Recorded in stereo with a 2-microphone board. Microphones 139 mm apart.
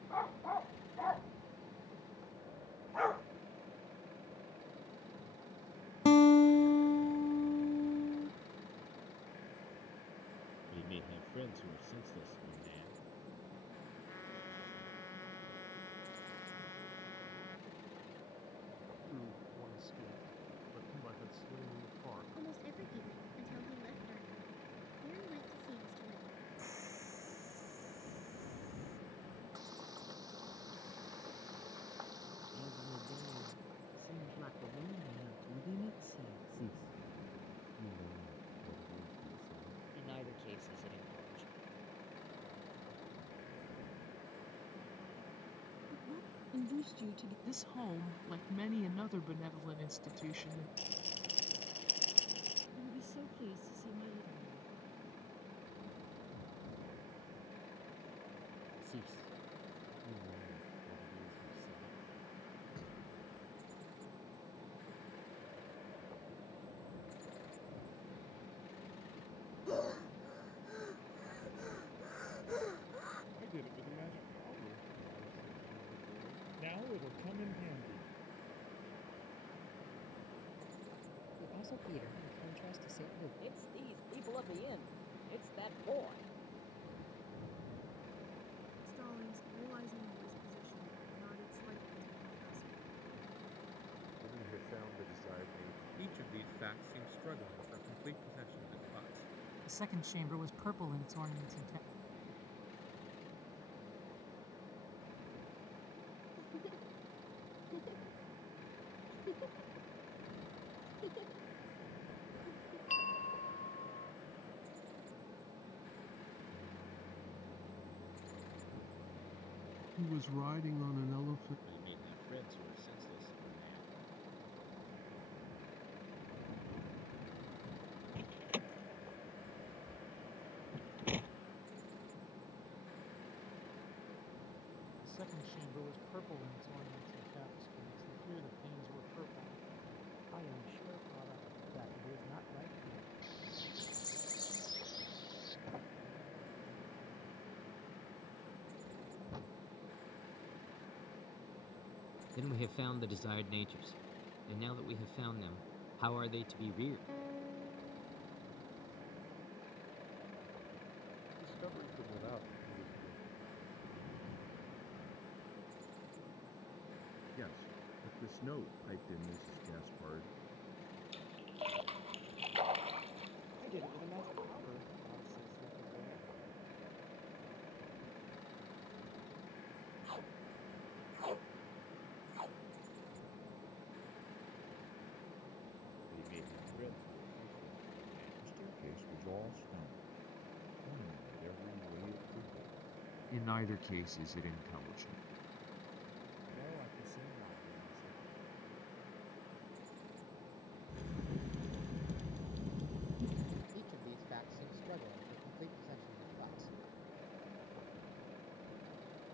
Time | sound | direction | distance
0.1 | a dog barking | 20° left (ahead or behind) | ?
6.0 | a guitar | 45° left (ahead or behind) | ?
10.7 | a man speaking | 55° left (ahead or behind) | ?
14.1 | a trumpet | 20° left (ahead or behind) | ?
19.1 | a man speaking | 5° right (ahead or behind) | ?
22.4 | a woman speaking | 5° right (ahead or behind) | ?
26.6 | a hiss | 20° right (ahead or behind) | ?
29.6 | frying | 25° right (ahead or behind) | ?
32.5 | a woman speaking | 15° left (ahead or behind) | ?
36.5 | a man speaking | 65° left (ahead or behind) | ?
39.9 | a man speaking | centre (ahead or behind) | ?
45.9 | a woman speaking | 35° right (ahead or behind) | ?
47.5 | a woman speaking | 5° right (ahead or behind) | ?
50.8 | a rattle | 45° left (ahead or behind) | ?
52.8 | a woman speaking | 55° right (ahead or behind) | ?
58.8 | a man speaking | 50° right (ahead or behind) | ?
62.8 | knocking | 30° left (ahead or behind) | ?
69.7 | breathing | 5° left (ahead or behind) | ?
73.3 | a man speaking | 10° left (ahead or behind) | ?
76.6 | a man speaking | 70° right (ahead or behind) | ?
81.4 | a man speaking | 70° left (ahead or behind) | ?
83.4 | a man speaking | 40° left (ahead or behind) | ?
88.9 | a woman speaking | 15° right (ahead or behind) | ?
94.2 | a man speaking | 25° right (ahead or behind) | ?
96.0 | a man speaking | 15° right (ahead or behind) | ?
99.7 | a man speaking | 25° right (ahead or behind) | ?
106.4 | a giggle | 30° left (ahead or behind) | ?
112.9 | a bell | 60° left (ahead or behind) | ?
116.5 | a microwave | 85° left | ?
120.0 | a woman speaking | 20° right (ahead or behind) | ?
121.7 | a man speaking | 35° left (ahead or behind) | ?
128.2 | a door slam | 15° right (ahead or behind) | ?
135.0 | a man speaking | 10° left (ahead or behind) | ?
140.3 | a man speaking | 5° right (ahead or behind) | ?
143.2 | a bird | 30° left (ahead or behind) | ?
145.7 | a sliding door | 25° right (ahead or behind) | ?
152.4 | a man speaking | 40° left (ahead or behind) | ?
157.1 | a guitar | 5° right (ahead or behind) | ?
161.4 | a man speaking | 40° left (ahead or behind) | ?
167.4 | a man speaking | 25° left (ahead or behind) | ?
171.1 | a splash | 45° right (ahead or behind) | ?
173.6 | a man speaking | 20° right (ahead or behind) | ?
180.0 | tape being pulled | 45° right (ahead or behind) | ?
186.1 | a man speaking | 85° left | ?
188.4 | a man speaking | 75° right (ahead or behind) | ?
193.3 | a man speaking | 25° left (ahead or behind) | ?
196.5 | a man speaking | 60° right (ahead or behind) | ?
200.9 | a crack | 60° right (ahead or behind) | ?
203.7 | a man speaking | 80° right | ?